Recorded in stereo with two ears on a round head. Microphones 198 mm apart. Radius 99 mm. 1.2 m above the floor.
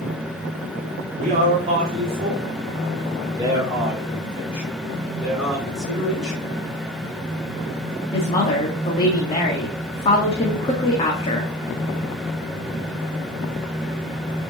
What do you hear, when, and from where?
1.1 s a man speaking: 35° right (ahead or behind), 3.5 m; by 6.6 s 5° left (ahead or behind), 5 m
8.1 s a woman speaking: 25° left (ahead or behind), 1.8 m